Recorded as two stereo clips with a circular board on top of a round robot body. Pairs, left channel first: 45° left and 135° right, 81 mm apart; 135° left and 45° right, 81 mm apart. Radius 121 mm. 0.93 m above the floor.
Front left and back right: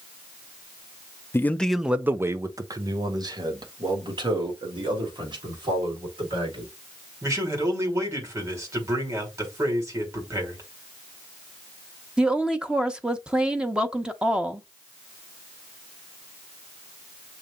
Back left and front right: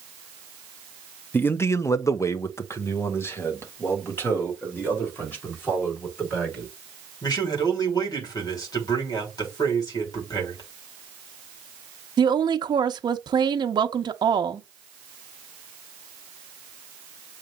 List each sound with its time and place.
1.3 s a man speaking: 85° left, 0.7 m; by 6.7 s 160° right, 4 m
7.2 s a man speaking: 175° left, 3 m
12.2 s a woman speaking: 55° right, 0.9 m